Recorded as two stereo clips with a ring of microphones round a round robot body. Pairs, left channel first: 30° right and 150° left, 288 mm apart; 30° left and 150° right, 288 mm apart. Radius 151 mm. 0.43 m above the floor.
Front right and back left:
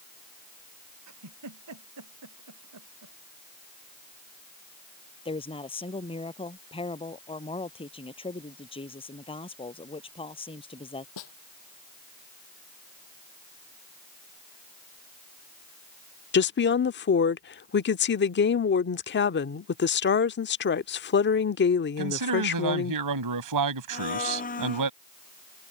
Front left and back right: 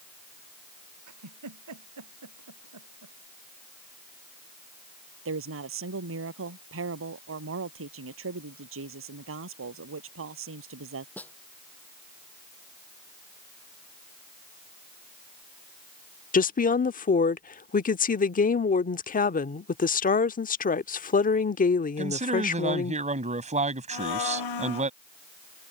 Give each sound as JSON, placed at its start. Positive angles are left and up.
{"t": 1.1, "sound": "a giggle", "azimuth_deg": 180}
{"t": 5.2, "sound": "a woman speaking", "azimuth_deg": -105}
{"t": 11.2, "sound": "a snare drum", "azimuth_deg": -55}
{"t": 16.3, "sound": "a woman speaking", "azimuth_deg": -15}
{"t": 22.0, "sound": "a man speaking", "azimuth_deg": 145}
{"t": 23.9, "sound": "a blender", "azimuth_deg": 35}